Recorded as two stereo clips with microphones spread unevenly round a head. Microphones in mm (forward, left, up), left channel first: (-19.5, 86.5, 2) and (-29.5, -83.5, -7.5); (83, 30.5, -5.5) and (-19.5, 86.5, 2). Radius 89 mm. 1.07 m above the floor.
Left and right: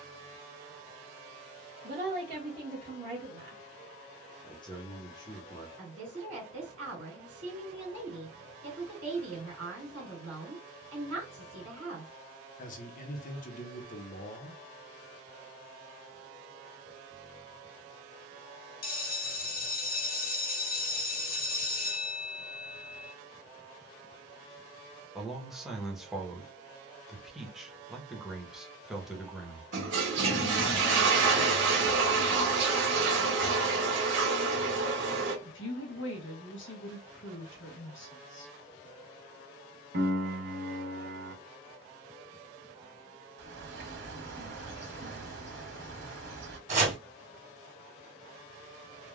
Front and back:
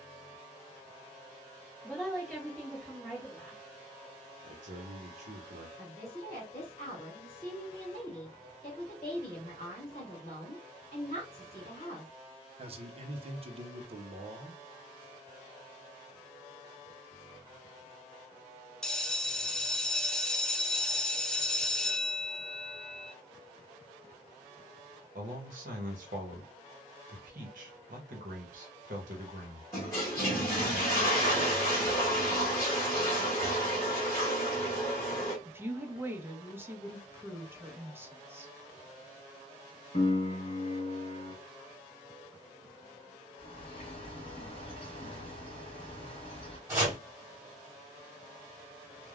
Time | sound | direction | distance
1.8 | a woman speaking | 120° right | 1.1 m
4.4 | a man speaking | 150° left | 0.7 m
5.8 | a woman speaking | 85° right | 1.7 m
12.6 | a man speaking | 120° left | 0.7 m
18.8 | a bell | 55° left | 0.7 m
25.1 | a man speaking | straight behind | 0.9 m
29.7 | a toilet flushing | 100° right | 1.4 m
35.5 | a woman speaking | 80° left | 0.9 m
39.9 | a piano | 80° right | 1.5 m
43.4 | a bird | 80° right | 1.4 m
46.7 | chopping | 140° right | 1.6 m